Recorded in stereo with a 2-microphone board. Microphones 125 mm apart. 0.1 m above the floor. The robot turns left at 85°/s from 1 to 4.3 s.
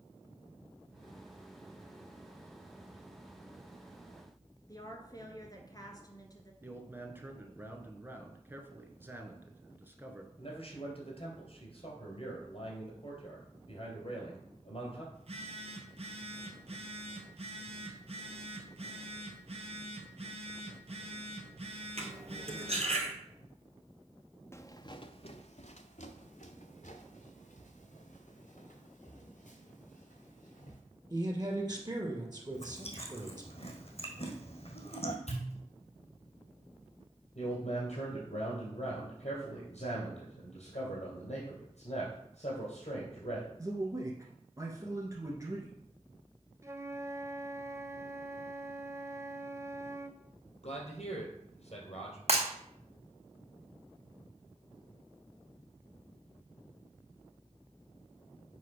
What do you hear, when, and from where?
4.7 s a woman speaking: 30° left (ahead or behind), 1.5 m
6.6 s a man speaking: 15° right (ahead or behind), 1.1 m
10.4 s a man speaking: 50° left (ahead or behind), 2.5 m
15.1 s a phone buzzing: 55° right (ahead or behind), 1.3 m
22.0 s cutlery clinking: 55° right (ahead or behind), 1.4 m
24.5 s footsteps: 20° left (ahead or behind), 0.8 m; by 30.8 s 80° left, 4.5 m
31.1 s a woman speaking: 35° right (ahead or behind), 2.0 m
32.5 s chewing: 55° left (ahead or behind), 1.4 m
35.3 s a pop: 60° left (ahead or behind), 3 m
37.4 s a man speaking: 65° left (ahead or behind), 3 m
43.6 s a man speaking: 25° right (ahead or behind), 1.3 m
46.6 s a flute: 25° right (ahead or behind), 0.6 m
50.6 s a man speaking: 60° left (ahead or behind), 2.5 m
52.3 s breaking glass: 60° right (ahead or behind), 2 m